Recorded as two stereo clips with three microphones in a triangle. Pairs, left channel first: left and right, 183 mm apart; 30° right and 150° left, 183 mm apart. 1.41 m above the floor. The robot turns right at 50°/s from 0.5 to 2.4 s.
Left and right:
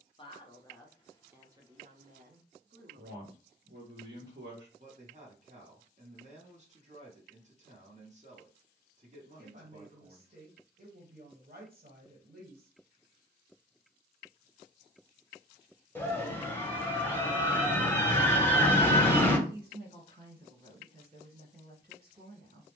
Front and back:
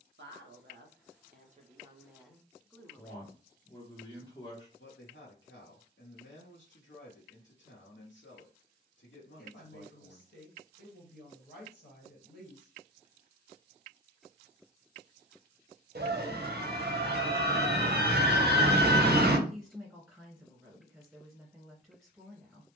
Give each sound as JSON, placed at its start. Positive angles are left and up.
{"t": 0.2, "sound": "a woman speaking", "azimuth_deg": 150, "distance_m": 0.7}
{"t": 3.0, "sound": "a man speaking", "azimuth_deg": -95, "distance_m": 0.8}
{"t": 4.8, "sound": "a man speaking", "azimuth_deg": -40, "distance_m": 0.8}
{"t": 9.4, "sound": "a woman speaking", "azimuth_deg": -55, "distance_m": 1.4}
{"t": 15.9, "sound": "a scream", "azimuth_deg": 165, "distance_m": 0.7}
{"t": 19.5, "sound": "a woman speaking", "azimuth_deg": -130, "distance_m": 1.2}